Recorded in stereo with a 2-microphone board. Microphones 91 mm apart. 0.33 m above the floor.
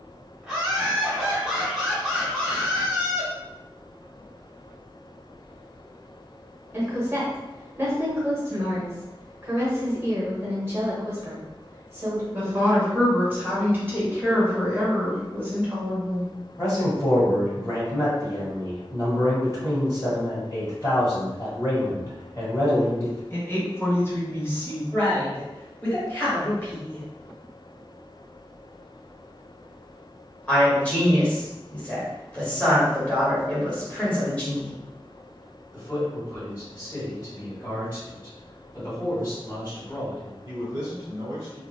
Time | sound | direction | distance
0.4 | laughter | 5° right (ahead or behind) | 1.3 m
6.7 | a woman speaking | 25° right (ahead or behind) | 0.9 m
12.3 | a woman speaking | 20° right (ahead or behind) | 0.9 m
16.6 | a man speaking | 35° left (ahead or behind) | 1.6 m
23.3 | a woman speaking | 25° left (ahead or behind) | 0.9 m
24.9 | a man speaking | 20° left (ahead or behind) | 1.1 m
30.5 | a man speaking | 15° left (ahead or behind) | 1.2 m
35.7 | a man speaking | 30° left (ahead or behind) | 1.7 m
40.5 | a man speaking | 30° right (ahead or behind) | 1.4 m